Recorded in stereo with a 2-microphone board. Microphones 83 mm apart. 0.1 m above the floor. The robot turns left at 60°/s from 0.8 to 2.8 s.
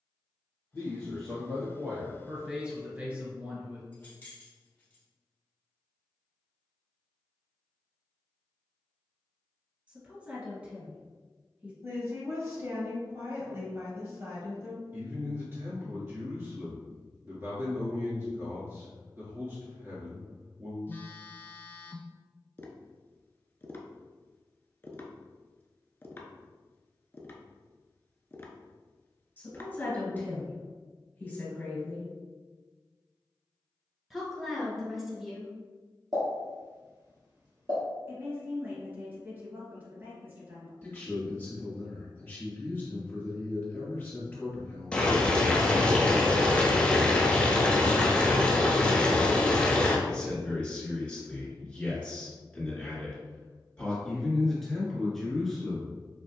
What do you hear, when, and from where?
0.7 s a man speaking: 15° left (ahead or behind), 1.6 m; by 2.2 s 10° right (ahead or behind), 1.6 m
2.3 s a man speaking: 5° right, 1.4 m; by 3.8 s 35° right, 1.4 m
3.9 s keys jangling: 25° left (ahead or behind), 1.5 m
9.9 s a woman speaking: 15° right (ahead or behind), 1.9 m
11.8 s a woman speaking: 35° right (ahead or behind), 1.5 m
14.9 s a man speaking: 35° right (ahead or behind), 1.5 m
20.9 s a phone buzzing: 25° left (ahead or behind), 0.5 m
22.6 s tapping: 30° left (ahead or behind), 0.5 m
29.4 s a woman speaking: 25° left (ahead or behind), 1.6 m
34.1 s a woman speaking: centre (ahead or behind), 1.1 m
36.1 s a pop: 55° right (ahead or behind), 1.7 m
38.1 s a woman speaking: 25° right (ahead or behind), 1.9 m
40.8 s a man speaking: 25° left (ahead or behind), 1.9 m
44.9 s boiling: 15° left (ahead or behind), 0.9 m
50.0 s a man speaking: 15° left (ahead or behind), 1.5 m
54.0 s a man speaking: 5° left (ahead or behind), 1.1 m